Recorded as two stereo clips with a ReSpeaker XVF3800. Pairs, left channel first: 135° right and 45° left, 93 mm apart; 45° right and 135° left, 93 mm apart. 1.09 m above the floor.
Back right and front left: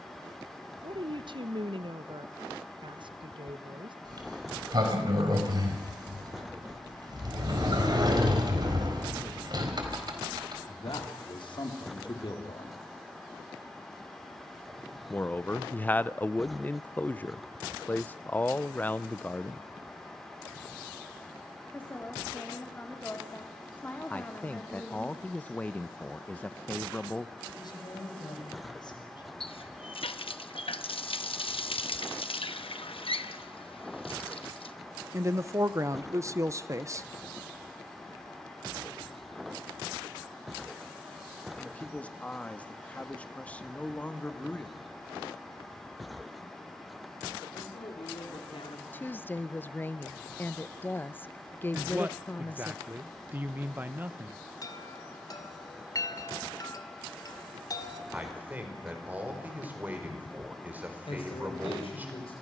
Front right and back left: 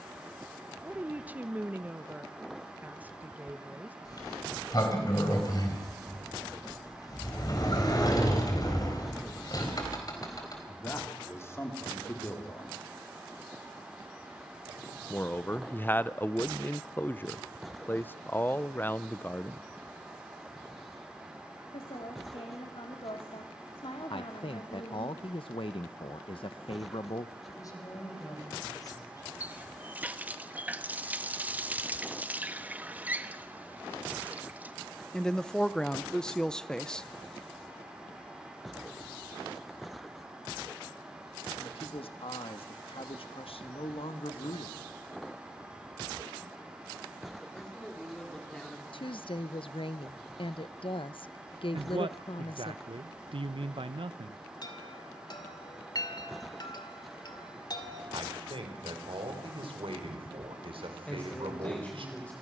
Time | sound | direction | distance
0.8 | a woman speaking | 65° left | 0.9 m
4.0 | a sliding door | straight ahead | 4 m
10.7 | a man speaking | 105° right | 3.5 m
15.1 | a man speaking | 85° right | 0.6 m
21.7 | a woman speaking | 65° right | 2 m
24.1 | a man speaking | 65° right | 0.6 m
27.5 | a woman speaking | 95° right | 4.5 m
29.4 | a running tap | 155° right | 1.0 m
35.1 | a woman speaking | 30° left | 0.8 m
41.6 | a man speaking | 60° right | 1.3 m
47.5 | a man speaking | 125° right | 3 m
48.9 | a woman speaking | 65° right | 0.6 m
51.7 | a man speaking | 115° left | 0.5 m
54.6 | a chime | 85° right | 2.0 m
58.1 | a man speaking | 115° left | 4.5 m
61.1 | a man speaking | 120° right | 4 m